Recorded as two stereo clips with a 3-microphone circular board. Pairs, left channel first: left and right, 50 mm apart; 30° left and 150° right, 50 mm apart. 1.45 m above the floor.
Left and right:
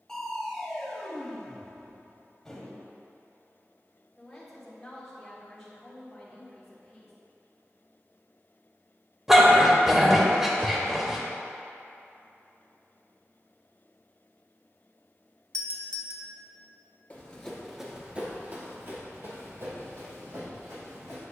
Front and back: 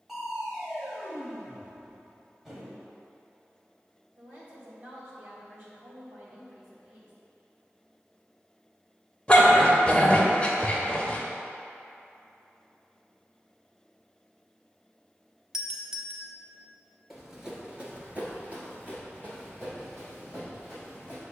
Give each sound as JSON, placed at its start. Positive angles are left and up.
{"t": 0.1, "sound": "crushing", "azimuth_deg": 140, "distance_m": 1.3}
{"t": 4.2, "sound": "a woman speaking", "azimuth_deg": 170, "distance_m": 1.6}
{"t": 9.3, "sound": "a dog barking", "azimuth_deg": -10, "distance_m": 0.9}
{"t": 15.5, "sound": "a doorbell", "azimuth_deg": -75, "distance_m": 0.6}
{"t": 17.1, "sound": "running footsteps", "azimuth_deg": 125, "distance_m": 1.7}